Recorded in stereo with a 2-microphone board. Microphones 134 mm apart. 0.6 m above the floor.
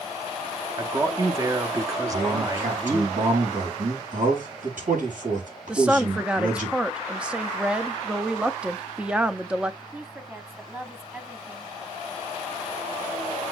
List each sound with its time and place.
0.8 s a man speaking: 25° right (ahead or behind), 0.7 m
2.1 s a man speaking: 75° right (ahead or behind), 5.5 m
5.7 s a woman speaking: 10° right (ahead or behind), 0.6 m
9.8 s a woman speaking: 15° right (ahead or behind), 1.2 m